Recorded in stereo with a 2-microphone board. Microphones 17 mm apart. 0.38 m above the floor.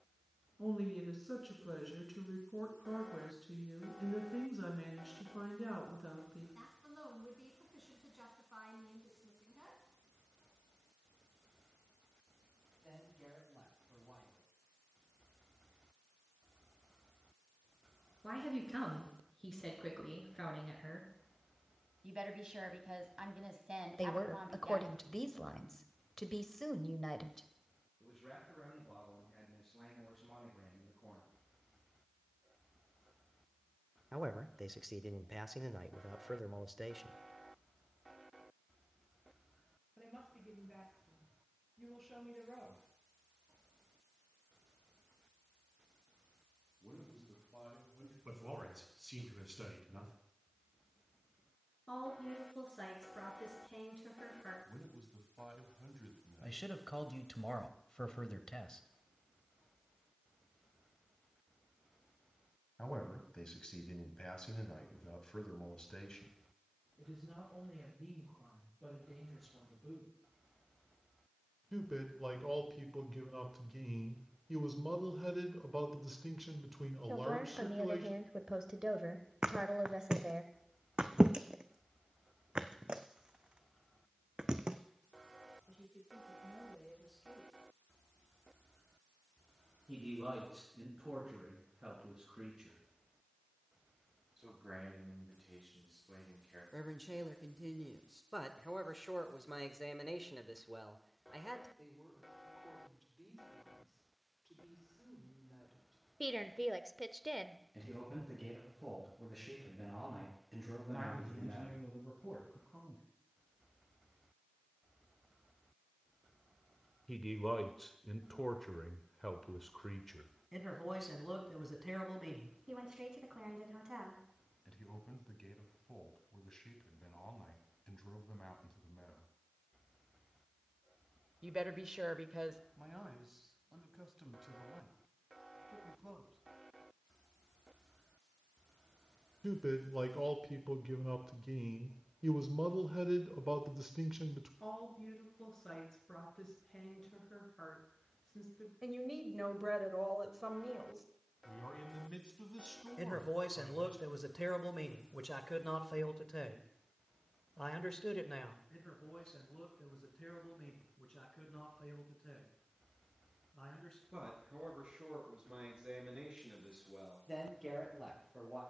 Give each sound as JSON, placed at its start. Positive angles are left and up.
{"t": 0.6, "sound": "a woman speaking", "side_deg": 10, "distance_m": 5.0}
{"t": 6.5, "sound": "a woman speaking", "side_deg": -20, "distance_m": 3.0}
{"t": 12.8, "sound": "a man speaking", "side_deg": -40, "distance_m": 9.5}
{"t": 18.2, "sound": "a woman speaking", "side_deg": 20, "distance_m": 4.5}
{"t": 22.0, "sound": "a woman speaking", "side_deg": -60, "distance_m": 2.5}
{"t": 24.0, "sound": "a woman speaking", "side_deg": 25, "distance_m": 1.3}
{"t": 28.0, "sound": "a man speaking", "side_deg": 20, "distance_m": 6.0}
{"t": 34.1, "sound": "a man speaking", "side_deg": -10, "distance_m": 0.9}
{"t": 40.0, "sound": "a woman speaking", "side_deg": 0, "distance_m": 7.0}
{"t": 46.8, "sound": "a man speaking", "side_deg": 35, "distance_m": 8.0}
{"t": 48.2, "sound": "a man speaking", "side_deg": -45, "distance_m": 4.0}
{"t": 51.9, "sound": "a woman speaking", "side_deg": 70, "distance_m": 5.5}
{"t": 54.6, "sound": "a man speaking", "side_deg": -50, "distance_m": 2.5}
{"t": 56.4, "sound": "a man speaking", "side_deg": 50, "distance_m": 1.4}
{"t": 62.8, "sound": "a man speaking", "side_deg": 55, "distance_m": 3.0}
{"t": 67.0, "sound": "a woman speaking", "side_deg": 0, "distance_m": 7.0}
{"t": 71.7, "sound": "a man speaking", "side_deg": -10, "distance_m": 1.6}
{"t": 77.1, "sound": "a woman speaking", "side_deg": -45, "distance_m": 1.3}
{"t": 79.4, "sound": "a thud", "side_deg": -60, "distance_m": 1.1}
{"t": 85.7, "sound": "a woman speaking", "side_deg": 5, "distance_m": 7.5}
{"t": 89.9, "sound": "a man speaking", "side_deg": -55, "distance_m": 5.5}
{"t": 94.4, "sound": "a man speaking", "side_deg": -20, "distance_m": 8.0}
{"t": 96.7, "sound": "a woman speaking", "side_deg": 25, "distance_m": 0.9}
{"t": 98.3, "sound": "a man speaking", "side_deg": 15, "distance_m": 1.1}
{"t": 101.8, "sound": "a woman speaking", "side_deg": -40, "distance_m": 9.5}
{"t": 106.2, "sound": "a woman speaking", "side_deg": 10, "distance_m": 0.9}
{"t": 107.7, "sound": "a man speaking", "side_deg": -40, "distance_m": 6.5}
{"t": 110.8, "sound": "a man speaking", "side_deg": 55, "distance_m": 3.0}
{"t": 117.1, "sound": "a man speaking", "side_deg": 10, "distance_m": 1.1}
{"t": 120.5, "sound": "a man speaking", "side_deg": -5, "distance_m": 3.0}
{"t": 122.7, "sound": "a woman speaking", "side_deg": -55, "distance_m": 4.0}
{"t": 124.7, "sound": "a man speaking", "side_deg": 50, "distance_m": 2.5}
{"t": 131.4, "sound": "a woman speaking", "side_deg": -40, "distance_m": 1.0}
{"t": 132.8, "sound": "a man speaking", "side_deg": -20, "distance_m": 2.0}
{"t": 139.4, "sound": "a man speaking", "side_deg": -30, "distance_m": 0.9}
{"t": 144.6, "sound": "a woman speaking", "side_deg": 40, "distance_m": 5.5}
{"t": 148.8, "sound": "a woman speaking", "side_deg": -15, "distance_m": 2.0}
{"t": 151.4, "sound": "a man speaking", "side_deg": 65, "distance_m": 2.5}
{"t": 153.0, "sound": "a man speaking", "side_deg": 40, "distance_m": 1.3}
{"t": 158.7, "sound": "a man speaking", "side_deg": 50, "distance_m": 5.0}
{"t": 164.1, "sound": "a man speaking", "side_deg": -80, "distance_m": 6.0}
{"t": 167.3, "sound": "a man speaking", "side_deg": 10, "distance_m": 6.5}